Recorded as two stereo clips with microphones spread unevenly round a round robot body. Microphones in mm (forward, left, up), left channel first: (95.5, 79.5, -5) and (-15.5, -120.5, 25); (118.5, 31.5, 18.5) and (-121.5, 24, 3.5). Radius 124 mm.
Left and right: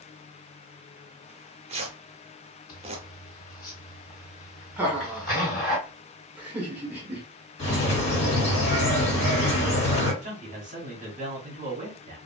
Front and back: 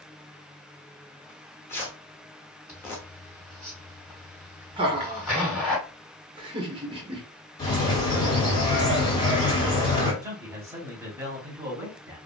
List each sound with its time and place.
1.3 s tearing paper: 75° right, 0.9 m
2.7 s a zipper: 90° left, 2 m
4.8 s laughter: 150° left, 1.0 m
7.6 s a bird: 75° left, 2.0 m
10.2 s a man speaking: 125° right, 1.1 m